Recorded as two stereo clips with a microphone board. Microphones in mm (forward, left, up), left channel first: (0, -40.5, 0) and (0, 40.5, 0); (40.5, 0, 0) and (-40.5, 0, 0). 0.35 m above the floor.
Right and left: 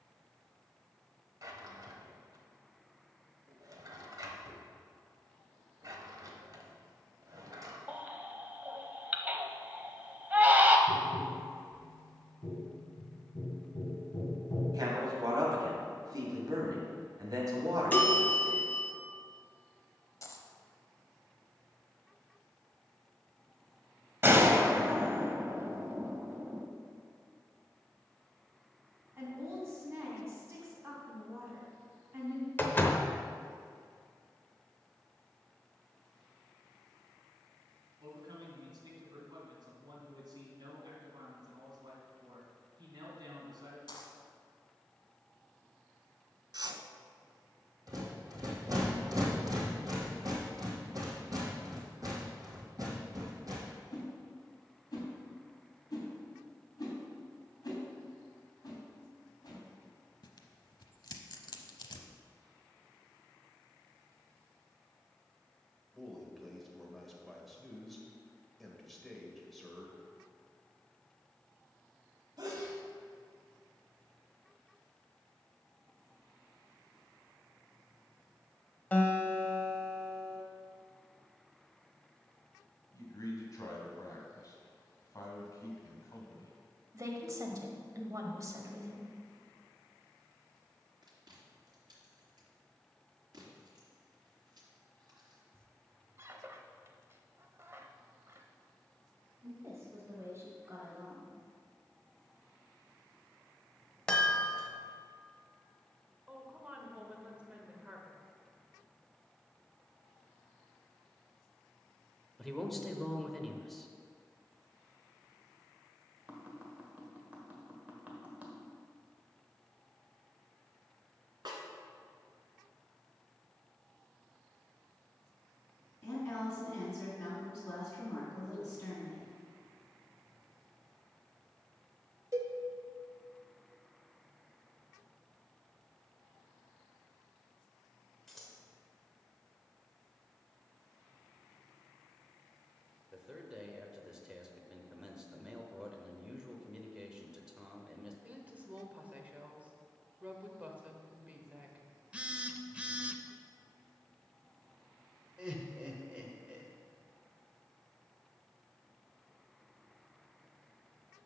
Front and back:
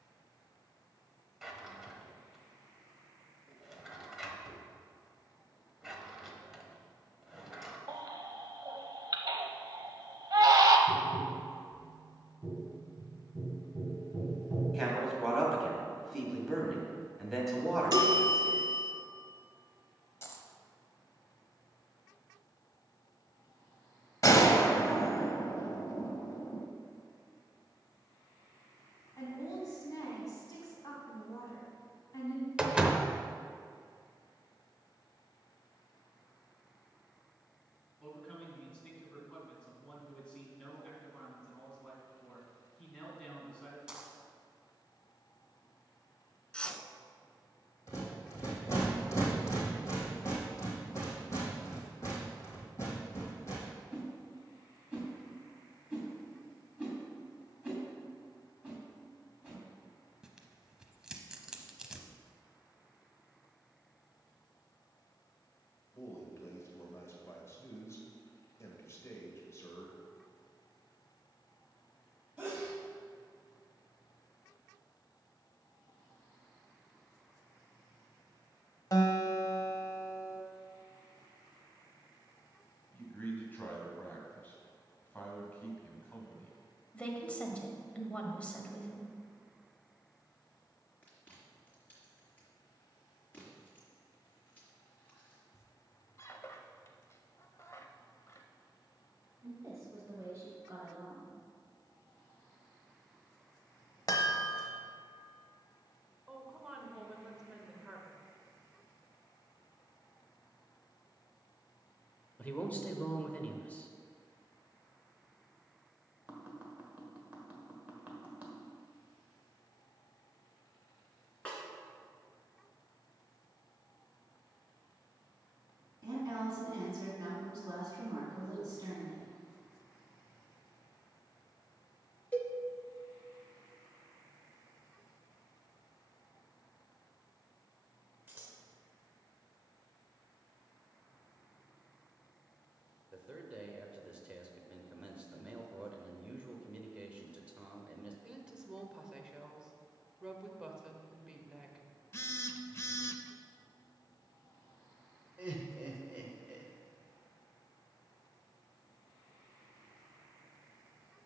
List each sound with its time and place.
1.4 s a drawer: 95° left, 1.1 m
7.9 s a baby crying: 155° left, 0.8 m
10.9 s tapping: 110° right, 2 m
14.7 s a man speaking: 90° left, 2 m
17.9 s a bell: 155° right, 1.1 m
20.2 s a dropped coin: 50° right, 0.8 m
24.2 s a gunshot: 35° left, 0.8 m
29.2 s a woman speaking: 40° left, 3 m
32.6 s a door slam: 115° right, 0.8 m
38.0 s a man speaking: 75° left, 3 m
43.9 s a dropped coin: 100° right, 1.1 m
46.5 s a whoosh: 75° left, 0.5 m
47.9 s a rattle: 55° left, 3 m
53.9 s a whoosh: 105° right, 3 m
60.2 s tearing paper: 100° right, 0.7 m
65.9 s a man speaking: straight ahead, 1.7 m
72.4 s a sneeze: 100° left, 1.9 m
78.9 s a guitar: 25° right, 1.1 m
82.9 s a man speaking: 60° right, 2 m
86.9 s a woman speaking: 70° left, 1.3 m
91.0 s chewing: 65° left, 3.5 m
95.5 s a squeak: 45° left, 0.7 m
99.4 s a woman speaking: 130° left, 1.5 m
104.1 s a chime: 10° right, 1.2 m
106.3 s a woman speaking: 115° left, 1.2 m
112.4 s a man speaking: 5° right, 0.8 m
116.3 s tapping: 135° left, 1.4 m
121.5 s a snare drum: 75° left, 2 m
126.0 s a woman speaking: 135° right, 3.5 m
132.3 s a cowbell: 65° left, 1.0 m
138.3 s scissors: 170° right, 1.3 m
143.1 s a man speaking: 150° left, 0.9 m
148.2 s a woman speaking: 115° left, 0.9 m
152.1 s a phone buzzing: 25° left, 0.5 m
155.4 s laughter: 150° left, 0.9 m